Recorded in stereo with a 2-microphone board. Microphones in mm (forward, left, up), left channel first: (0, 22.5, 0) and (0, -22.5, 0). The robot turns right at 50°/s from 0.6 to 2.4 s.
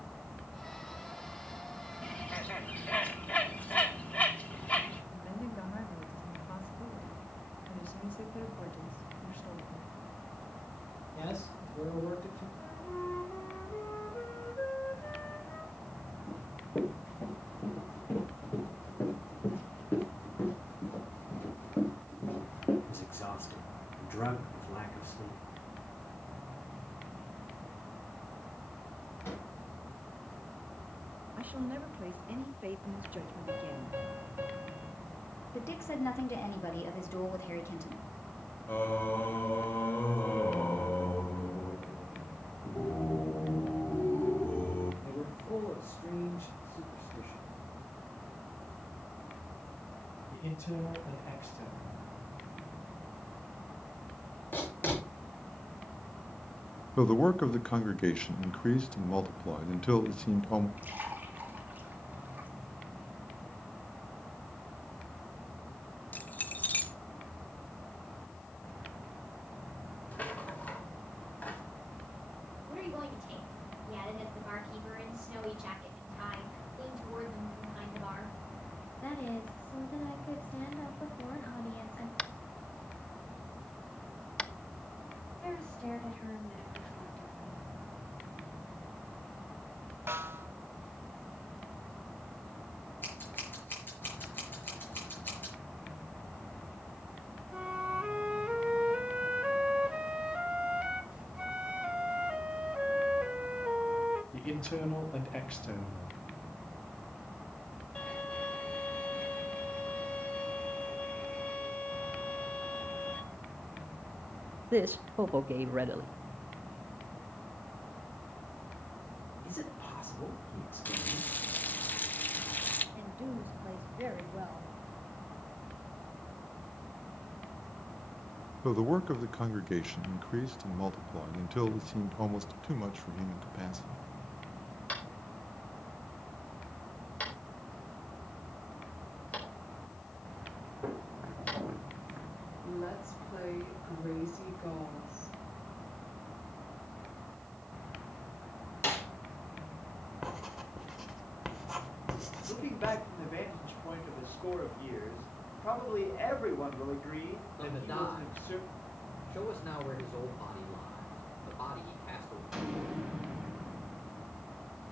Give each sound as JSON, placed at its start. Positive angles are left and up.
{"t": 2.0, "sound": "a bird", "side_deg": 15, "distance_m": 2.0}
{"t": 5.1, "sound": "a woman speaking", "side_deg": 45, "distance_m": 2.0}
{"t": 11.2, "sound": "a man speaking", "side_deg": 80, "distance_m": 5.5}
{"t": 12.6, "sound": "a flute", "side_deg": 55, "distance_m": 3.0}
{"t": 16.3, "sound": "running footsteps", "side_deg": 75, "distance_m": 7.5}
{"t": 22.9, "sound": "a man speaking", "side_deg": 65, "distance_m": 3.5}
{"t": 29.2, "sound": "a microwave", "side_deg": 75, "distance_m": 6.5}
{"t": 31.4, "sound": "a woman speaking", "side_deg": -35, "distance_m": 1.2}
{"t": 33.5, "sound": "a piano", "side_deg": -50, "distance_m": 3.5}
{"t": 35.5, "sound": "a woman speaking", "side_deg": 90, "distance_m": 2.5}
{"t": 38.7, "sound": "singing", "side_deg": 55, "distance_m": 1.2}
{"t": 45.0, "sound": "a man speaking", "side_deg": 85, "distance_m": 3.0}
{"t": 50.3, "sound": "a man speaking", "side_deg": 75, "distance_m": 6.5}
{"t": 54.5, "sound": "writing", "side_deg": 50, "distance_m": 6.0}
{"t": 57.0, "sound": "a man speaking", "side_deg": 20, "distance_m": 0.9}
{"t": 60.8, "sound": "a splash", "side_deg": -35, "distance_m": 3.5}
{"t": 66.1, "sound": "keys jangling", "side_deg": 40, "distance_m": 0.8}
{"t": 70.1, "sound": "a rattle", "side_deg": 40, "distance_m": 2.5}
{"t": 72.7, "sound": "a woman speaking", "side_deg": -5, "distance_m": 5.5}
{"t": 79.0, "sound": "a woman speaking", "side_deg": 45, "distance_m": 1.5}
{"t": 82.2, "sound": "tapping", "side_deg": 25, "distance_m": 0.5}
{"t": 85.4, "sound": "a woman speaking", "side_deg": 25, "distance_m": 5.5}
{"t": 90.1, "sound": "a snare drum", "side_deg": -60, "distance_m": 0.9}
{"t": 93.0, "sound": "scissors", "side_deg": 55, "distance_m": 6.0}
{"t": 97.5, "sound": "a flute", "side_deg": -20, "distance_m": 0.8}
{"t": 104.3, "sound": "a man speaking", "side_deg": 25, "distance_m": 3.0}
{"t": 108.0, "sound": "a violin", "side_deg": 30, "distance_m": 2.0}
{"t": 114.7, "sound": "a man speaking", "side_deg": -55, "distance_m": 0.6}
{"t": 119.4, "sound": "a man speaking", "side_deg": 55, "distance_m": 4.0}
{"t": 120.8, "sound": "a running tap", "side_deg": 45, "distance_m": 0.6}
{"t": 123.0, "sound": "a woman speaking", "side_deg": -45, "distance_m": 1.7}
{"t": 128.6, "sound": "a man speaking", "side_deg": -10, "distance_m": 0.8}
{"t": 134.9, "sound": "tapping", "side_deg": 40, "distance_m": 5.0}
{"t": 140.8, "sound": "footsteps", "side_deg": -40, "distance_m": 5.0}
{"t": 142.6, "sound": "a woman speaking", "side_deg": 85, "distance_m": 6.0}
{"t": 148.8, "sound": "a snare drum", "side_deg": 65, "distance_m": 4.0}
{"t": 150.2, "sound": "writing", "side_deg": -5, "distance_m": 2.0}
{"t": 152.5, "sound": "a man speaking", "side_deg": 55, "distance_m": 3.0}
{"t": 157.6, "sound": "a man speaking", "side_deg": 55, "distance_m": 5.5}
{"t": 162.5, "sound": "an explosion", "side_deg": -5, "distance_m": 5.5}